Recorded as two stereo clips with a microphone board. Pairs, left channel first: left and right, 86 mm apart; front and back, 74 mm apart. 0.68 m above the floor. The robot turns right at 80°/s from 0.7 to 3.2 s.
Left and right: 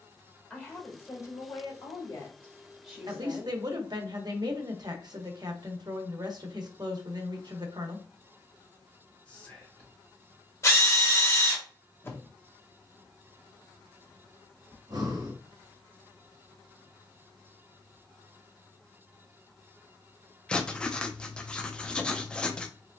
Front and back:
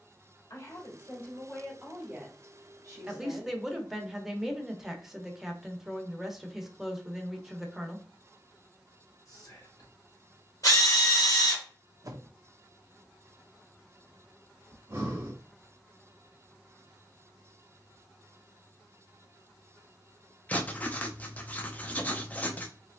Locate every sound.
0.5 s a woman speaking: 15° left, 1.4 m; by 3.6 s 145° right, 1.4 m
3.1 s a woman speaking: 105° right, 0.9 m; by 8.1 s 95° right, 0.9 m
9.2 s whispering: 20° left, 1.6 m
10.6 s a drill: 35° left, 1.4 m
12.0 s a whoosh: 150° left, 0.7 m
14.7 s breathing: 130° right, 1.0 m
20.5 s writing: 30° left, 0.5 m